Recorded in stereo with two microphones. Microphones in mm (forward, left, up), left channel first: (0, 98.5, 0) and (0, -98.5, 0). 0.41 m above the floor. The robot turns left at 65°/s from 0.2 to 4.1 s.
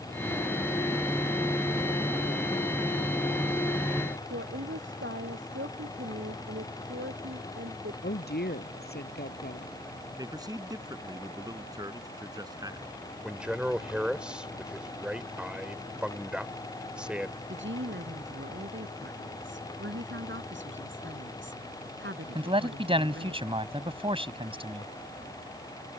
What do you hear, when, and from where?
4.3 s a woman speaking: 80° right
8.0 s a woman speaking: 55° left (ahead or behind)
10.2 s a man speaking: 20° right (ahead or behind)
13.2 s a man speaking: 5° right (ahead or behind)
17.5 s a woman speaking: 80° right
22.4 s a man speaking: 25° right (ahead or behind)